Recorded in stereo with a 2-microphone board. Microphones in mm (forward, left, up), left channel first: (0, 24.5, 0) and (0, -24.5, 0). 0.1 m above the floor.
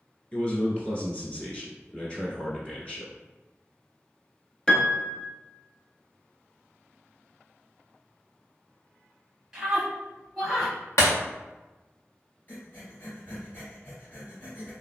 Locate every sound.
0.3 s a man speaking: 25° left (ahead or behind), 1.5 m
4.7 s a piano: 15° left (ahead or behind), 0.5 m
9.5 s a scream: centre (ahead or behind), 1.5 m
11.0 s breaking glass: 65° left (ahead or behind), 1.6 m
12.5 s breathing: 40° left (ahead or behind), 1.6 m